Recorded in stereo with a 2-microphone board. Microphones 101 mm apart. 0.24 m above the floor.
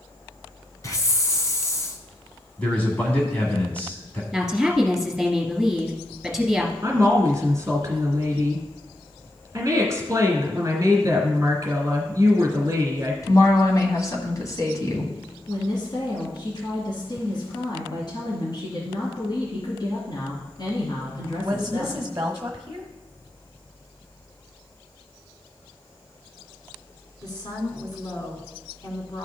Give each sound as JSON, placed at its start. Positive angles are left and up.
{"t": 0.8, "sound": "a hiss", "side_deg": 35, "distance_m": 1.0}
{"t": 2.6, "sound": "a man speaking", "side_deg": 15, "distance_m": 1.7}
{"t": 4.3, "sound": "a woman speaking", "side_deg": 0, "distance_m": 1.8}
{"t": 6.8, "sound": "a woman speaking", "side_deg": -30, "distance_m": 2.5}
{"t": 13.2, "sound": "a woman speaking", "side_deg": 35, "distance_m": 1.8}
{"t": 15.5, "sound": "a woman speaking", "side_deg": 45, "distance_m": 2.5}
{"t": 21.4, "sound": "a woman speaking", "side_deg": -25, "distance_m": 1.0}
{"t": 27.2, "sound": "a woman speaking", "side_deg": 40, "distance_m": 2.5}